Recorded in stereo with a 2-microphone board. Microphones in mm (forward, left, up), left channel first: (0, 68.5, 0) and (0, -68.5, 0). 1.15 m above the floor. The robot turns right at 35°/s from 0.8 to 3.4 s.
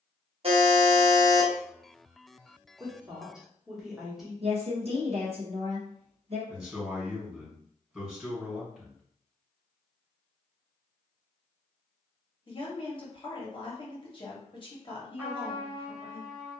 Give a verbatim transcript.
Yes, indeed, answered Nora. There And so I yielded, though still reluctant. The young man departed, laughing at the joke, which he thought he alone had heard.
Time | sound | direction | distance
0.4 | a buzzer | 45° right (ahead or behind) | 0.9 m
2.8 | a woman speaking | 25° right (ahead or behind) | 1.2 m
4.4 | a woman speaking | 50° right (ahead or behind) | 0.7 m
6.5 | a man speaking | 5° right (ahead or behind) | 1.8 m
12.5 | a woman speaking | 40° left (ahead or behind) | 0.8 m
15.2 | a trumpet | 5° right (ahead or behind) | 1.6 m